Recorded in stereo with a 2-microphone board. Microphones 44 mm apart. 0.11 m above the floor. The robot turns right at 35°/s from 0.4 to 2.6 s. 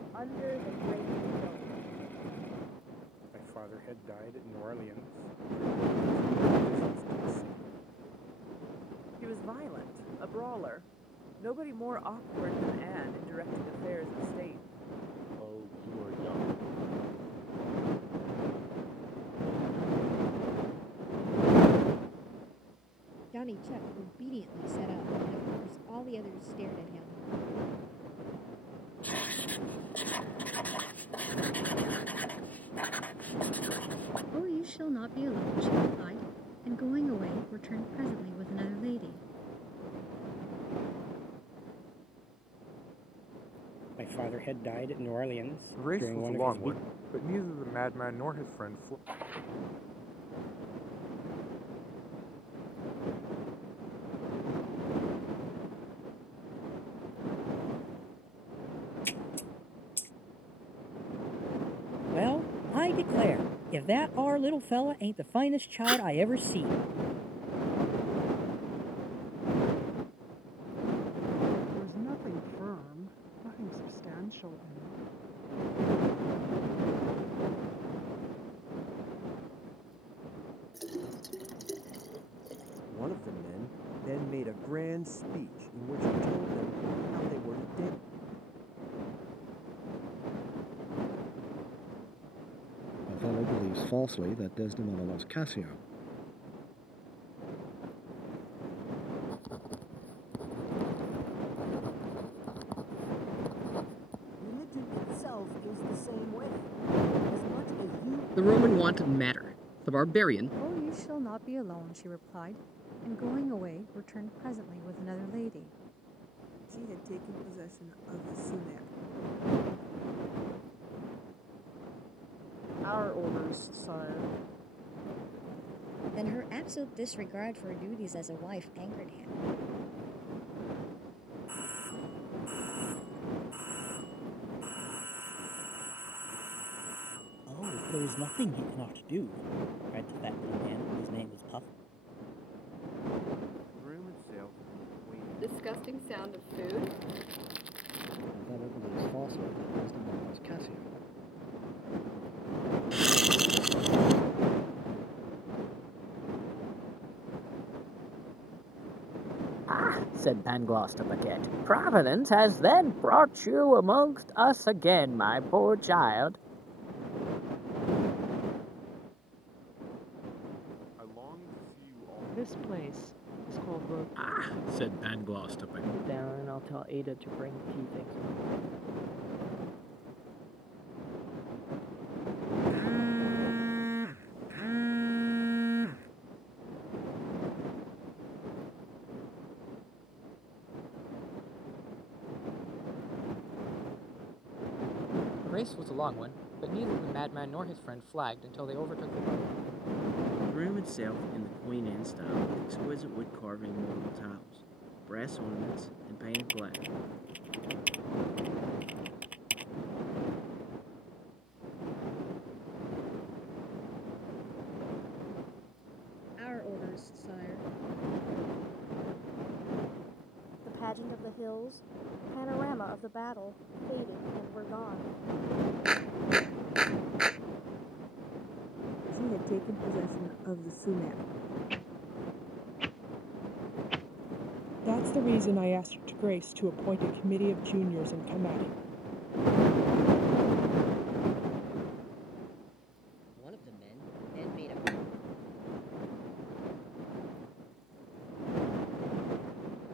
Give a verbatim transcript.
Under the Great Stone. My father had died at New Orleans. He was violent, a brawler. Nobody more awkward than Anne in directing affairs of state. Oh, you are young. Johnny Chuck obediently sat up, and of course all the others stared at him. Oh, you shall not be alone, she replied, and going away, returned presently with another lady. My father had died at New Orleans. The race was a long one, but neither the madman nor his friend flew. Well, I declare, if that our little fella ain't the finest child I ever seen. There's nothing firm, nothing substantial in it. One of the men then made a grand speech in which he told them how they were to do. Othello believes falsely that Desdemona loves Cassio. Religion itself is the same way. As much as you... The Roman wanted matter. The barbarian... Oh, you shall not be alone, she replied, and going away, returned presently with another lady. She had taken possession of the Sumer. Our orders, sire. Then her absolute disregard for her duties as a wife angered him. Oh, there is nothing he cannot do, cried the fat little man whose name was Puff. The room itself was disgusting sound of food. Othello believes falsely that Desdemona was Cassio. Ah, said Pangloss to Paquette, Providence has then brought you amongst us again, my poor child. I long to see you all. This place is called Road. Ah, said Pangloss to Paquette. Sit down and I'll tell Ada to bring tea things. The race was a long one, but neither the madman nor his friend flagged until they overtook the road. The room itself, in the Queen Anne style, with exquisite wood carving marble tiles, brass ornaments, and painted glass. Our orders, sire. The pageant of the hills, panorama of the battle, faded and were gone. She had taken possession of the Sumer. That's the reason I asked her Grace to appoint a committee of juniors and come at it. One of the men then made a...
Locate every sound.
0.1 s a woman speaking: 130° right; by 1.7 s 85° right
3.3 s a man speaking: 80° right
9.2 s a woman speaking: 55° right (ahead or behind)
15.4 s a man speaking: 35° right (ahead or behind)
23.3 s a woman speaking: 5° left (ahead or behind)
29.0 s writing: 35° left (ahead or behind)
34.3 s a woman speaking: 25° right (ahead or behind)
44.0 s a man speaking: 50° left (ahead or behind)
45.8 s a man speaking: 45° left (ahead or behind)
49.1 s tearing paper: 40° right (ahead or behind)
59.0 s a splash: 60° left (ahead or behind)
62.1 s a man speaking: 45° right (ahead or behind)
65.8 s tape being pulled: 30° right (ahead or behind)
71.8 s a woman speaking: 80° right
80.7 s a splash: centre (ahead or behind)
82.9 s a man speaking: 75° right (ahead or behind)
93.1 s a man speaking: 35° left (ahead or behind)
99.2 s writing: 40° left (ahead or behind)
104.4 s a man speaking: 75° left (ahead or behind)
108.4 s a man speaking: 15° left (ahead or behind)
110.6 s a woman speaking: 5° right (ahead or behind)
116.7 s a woman speaking: 65° right (ahead or behind)
122.8 s a woman speaking: 70° right (ahead or behind)
126.2 s a woman speaking: 20° right (ahead or behind)
131.5 s a doorbell: 60° right (ahead or behind)
137.5 s a man speaking: 60° left (ahead or behind)
143.8 s a man speaking: 45° right (ahead or behind)
145.4 s crumpling: 30° right (ahead or behind)
148.3 s a man speaking: 30° right (ahead or behind)
152.9 s a whoosh: 10° right (ahead or behind)
159.7 s a man speaking: 65° right (ahead or behind)
171.0 s a man speaking: 80° right
172.3 s a woman speaking: 15° left (ahead or behind)
174.2 s a man speaking: 10° left (ahead or behind)
175.9 s a man speaking: 30° right (ahead or behind)
182.7 s a phone buzzing: 85° right
195.4 s a man speaking: 15° left (ahead or behind)
200.5 s a man speaking: 15° left (ahead or behind)
206.3 s typing on a keyboard: 35° right (ahead or behind)
216.4 s a woman speaking: centre (ahead or behind)
220.7 s a woman speaking: 70° left (ahead or behind)
225.8 s a clap: 15° right (ahead or behind)
229.1 s a woman speaking: 50° left (ahead or behind)
231.7 s a whoosh: centre (ahead or behind)
234.8 s a woman speaking: 60° right (ahead or behind)
243.4 s a man speaking: 20° left (ahead or behind)
244.9 s tapping: 5° right (ahead or behind)